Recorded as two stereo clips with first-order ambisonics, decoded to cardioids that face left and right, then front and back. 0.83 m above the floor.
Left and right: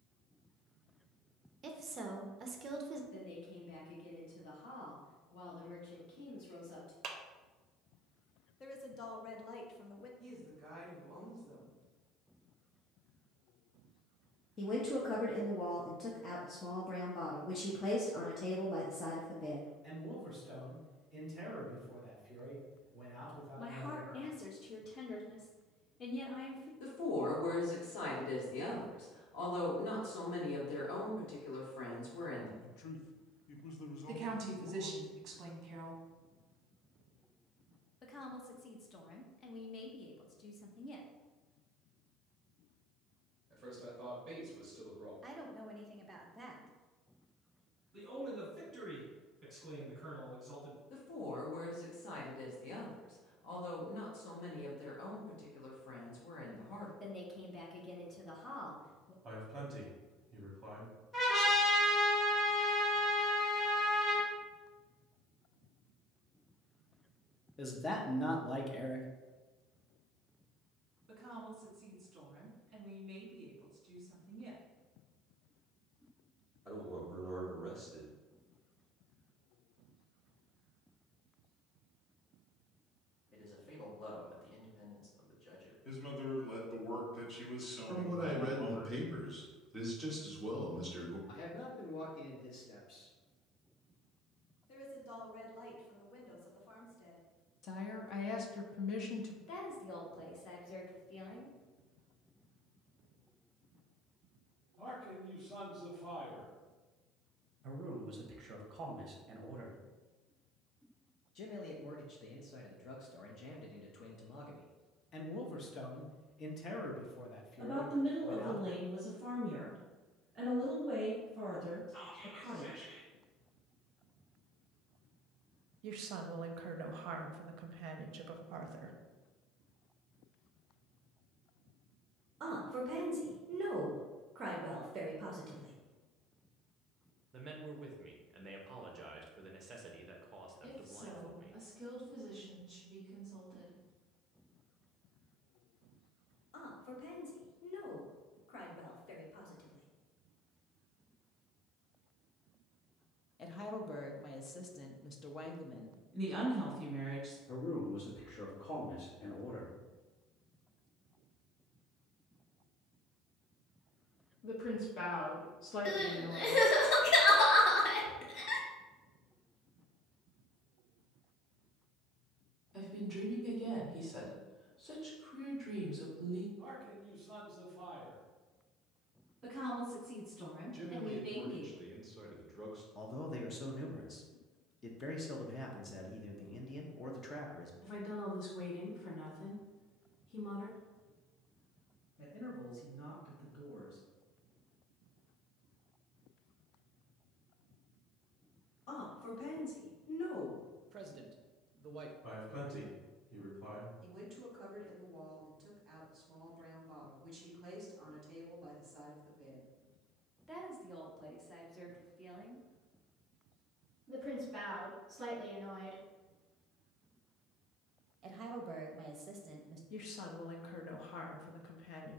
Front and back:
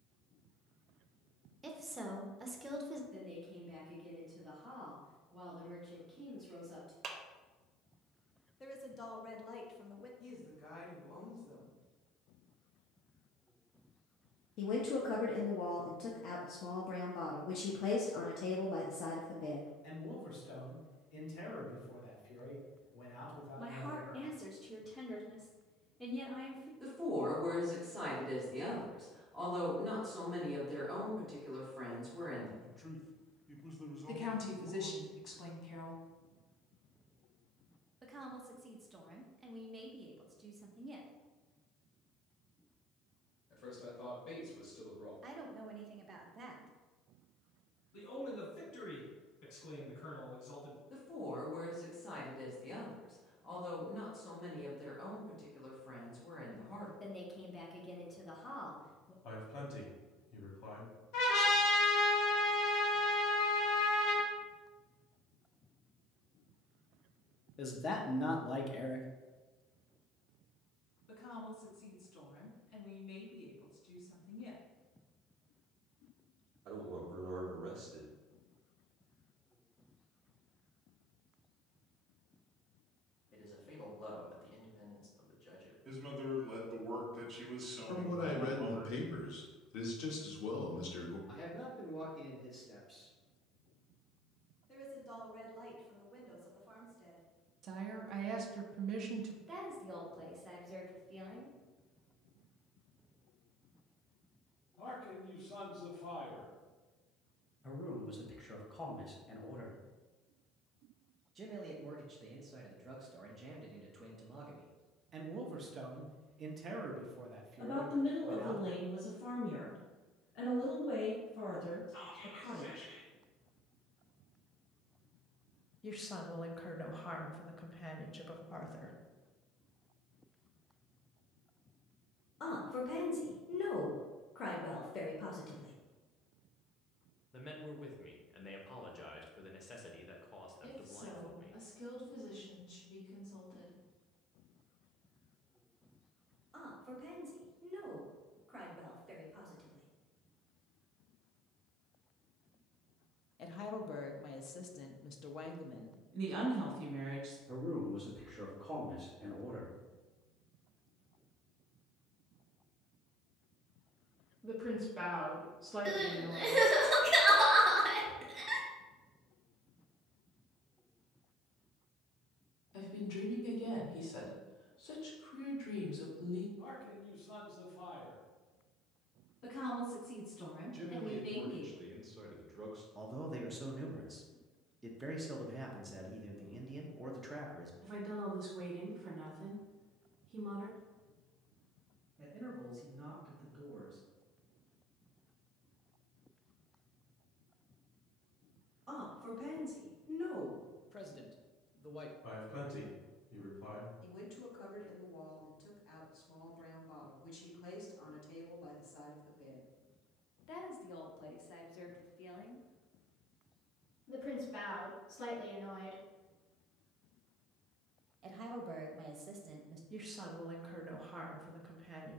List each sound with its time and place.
1.6 s a woman speaking: 115° right, 0.5 m
3.1 s a woman speaking: 100° left, 1.3 m
7.0 s a clap: 130° right, 0.5 m
8.6 s a woman speaking: 60° left, 0.6 m
10.2 s a woman speaking: 35° right, 1.0 m
14.6 s a woman speaking: 25° left, 0.6 m
19.8 s a man speaking: 5° left, 1.8 m
23.6 s a woman speaking: 70° left, 1.5 m
26.8 s a woman speaking: 95° left, 1.6 m
32.6 s a man speaking: 85° left, 0.6 m
34.1 s a woman speaking: 50° right, 0.9 m
38.0 s a woman speaking: 120° left, 0.6 m
43.5 s a man speaking: 20° right, 1.2 m
45.2 s a woman speaking: 155° right, 0.5 m
47.9 s a man speaking: 20° right, 1.9 m
50.9 s a woman speaking: 65° left, 1.0 m
57.0 s a woman speaking: 50° left, 0.7 m
59.2 s a man speaking: 25° right, 1.5 m
61.1 s a trumpet: 10° left, 1.0 m
67.6 s a man speaking: 30° left, 0.5 m
71.1 s a woman speaking: 30° right, 1.5 m
76.7 s a man speaking: 160° left, 0.9 m
83.3 s a man speaking: 35° left, 1.4 m
85.8 s a man speaking: 120° left, 1.1 m
87.9 s a man speaking: 5° right, 0.9 m
91.3 s a man speaking: 70° left, 1.5 m
94.7 s a woman speaking: 70° left, 1.6 m
97.6 s a woman speaking: 135° left, 0.6 m
99.5 s a woman speaking: 105° left, 1.2 m
104.8 s a man speaking: 15° left, 1.3 m
107.6 s a man speaking: 60° right, 0.8 m
111.3 s a man speaking: 115° left, 0.5 m
115.1 s a man speaking: 130° left, 0.6 m
117.6 s a woman speaking: 25° right, 1.9 m
121.9 s whispering: 20° left, 1.7 m
125.8 s a woman speaking: 75° right, 0.5 m
132.4 s a woman speaking: 40° right, 0.6 m
137.3 s a man speaking: 55° right, 0.6 m
140.6 s a woman speaking: 5° right, 1.5 m
146.5 s a woman speaking: 100° left, 1.6 m
153.4 s a woman speaking: 35° left, 0.5 m
156.1 s a woman speaking: 160° right, 1.1 m
157.5 s a man speaking: 90° left, 1.4 m
164.4 s a woman speaking: 95° left, 0.8 m
165.8 s crying: 95° left, 0.9 m
172.7 s a woman speaking: straight ahead, 1.7 m
176.6 s a man speaking: 25° right, 1.5 m
179.4 s a woman speaking: 20° right, 1.9 m
180.7 s a man speaking: 155° right, 0.7 m
182.9 s a man speaking: 115° left, 0.6 m
187.8 s a woman speaking: 130° left, 1.4 m
192.2 s a man speaking: 120° left, 1.4 m
198.9 s a woman speaking: 100° left, 1.6 m
200.8 s a man speaking: 60° right, 0.6 m
202.2 s a man speaking: 20° left, 2.0 m
204.0 s a woman speaking: 30° right, 1.3 m
210.5 s a woman speaking: 5° left, 0.8 m
214.1 s a woman speaking: 20° right, 2.0 m
218.2 s a woman speaking: 135° right, 0.6 m
219.9 s a woman speaking: 105° left, 0.7 m